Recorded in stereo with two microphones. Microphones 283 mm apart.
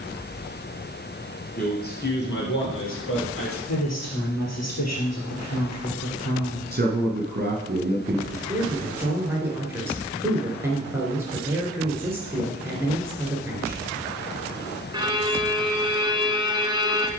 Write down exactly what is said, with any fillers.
You'll excuse my bluntness, but I... By this time, my suspicions of the Count were profound. Several of the craft were looking... Here we were thrown by the archers, who were bent foes prepared to resist the advance of the French.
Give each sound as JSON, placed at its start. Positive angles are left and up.
{"t": 1.6, "sound": "a man speaking", "side_deg": 30, "distance_m": 3.0}
{"t": 3.7, "sound": "a woman speaking", "side_deg": 65, "distance_m": 3.0}
{"t": 6.7, "sound": "a man speaking", "side_deg": -35, "distance_m": 2.0}
{"t": 8.5, "sound": "a man speaking", "side_deg": -10, "distance_m": 2.5}
{"t": 14.9, "sound": "a violin", "side_deg": -15, "distance_m": 1.1}